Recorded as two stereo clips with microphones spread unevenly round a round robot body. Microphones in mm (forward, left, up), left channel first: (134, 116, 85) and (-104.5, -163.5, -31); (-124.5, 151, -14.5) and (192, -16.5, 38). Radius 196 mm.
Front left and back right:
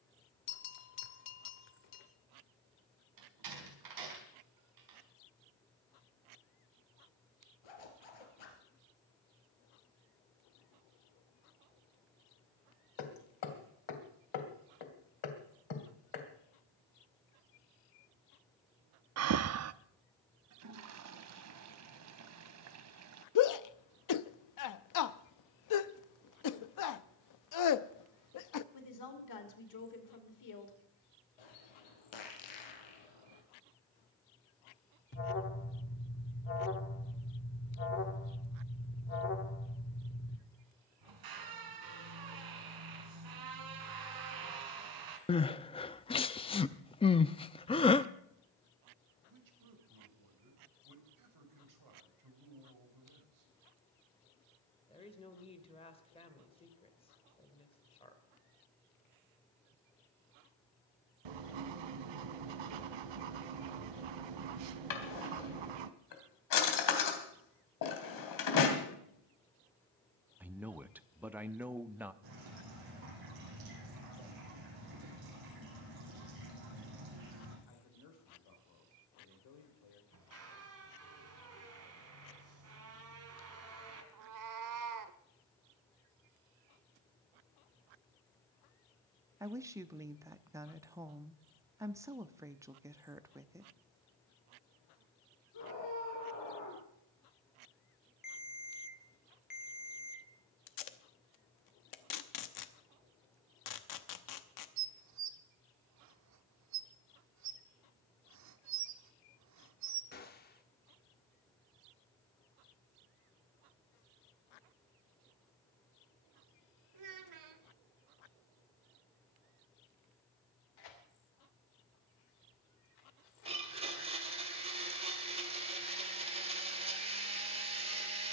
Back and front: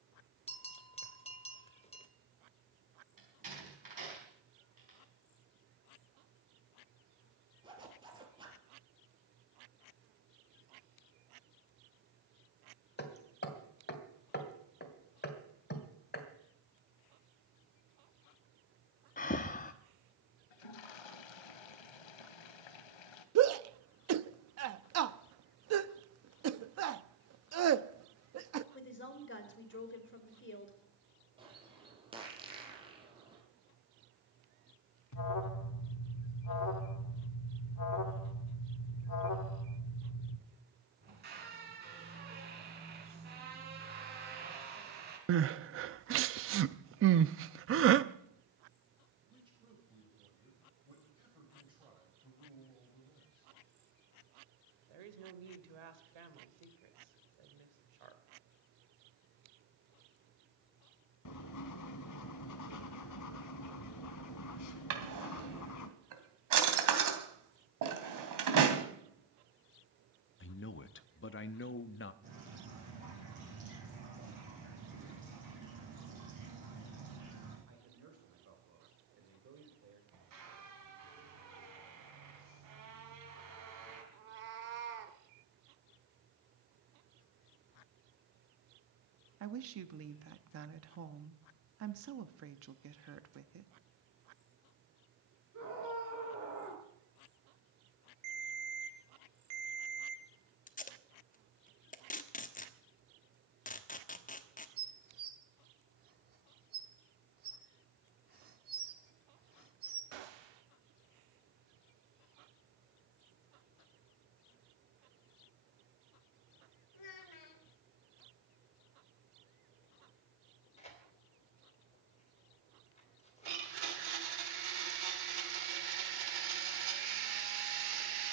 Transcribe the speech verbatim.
With his own guns, we drove him from the field. mm. There is no need to ask family secrets, said Missus Sharp. I know it, but I know not. I have nursed this buffalo, and then go your player can. I wish you'd leave that gun at home. I'm so afraid you'll get hurt with it.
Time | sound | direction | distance
0.5 | a bell | 80° left | 1.5 m
3.2 | a door slam | 100° right | 5 m
7.6 | a zipper | 50° left | 4 m
13.0 | hammering | 90° left | 2.5 m
19.2 | breathing | 150° right | 0.5 m
20.5 | a toilet flushing | 175° left | 0.9 m
23.4 | a shout | 10° left | 0.8 m
28.7 | a woman speaking | 100° left | 3 m
31.4 | a bird | 45° left | 3.5 m
35.1 | an alarm | 120° left | 1.4 m
41.0 | a squeak | 95° right | 2 m
45.3 | crying | 50° right | 0.5 m
49.3 | a man speaking | 110° right | 4.5 m
54.9 | a woman speaking | 30° right | 2.5 m
61.2 | writing | 160° right | 0.8 m
64.9 | a drawer | 10° left | 3 m
70.4 | a man speaking | 170° left | 0.6 m
72.2 | dripping | 100° right | 9.5 m
77.7 | a man speaking | 25° left | 3 m
80.1 | a squeak | 80° right | 3 m
84.1 | a cat meowing | 95° right | 1.3 m
89.4 | a woman speaking | 75° right | 0.8 m
95.5 | a scream | 25° left | 8 m
98.2 | a ringtone | 20° right | 2.5 m
100.7 | tape being pulled | 95° left | 1.1 m
104.8 | dishes clattering | 100° right | 1.1 m
110.1 | a gunshot | 20° right | 1.2 m
116.9 | a child speaking | 165° right | 1.5 m
120.8 | tearing paper | 85° left | 3.5 m
123.5 | a blender | 65° right | 2.5 m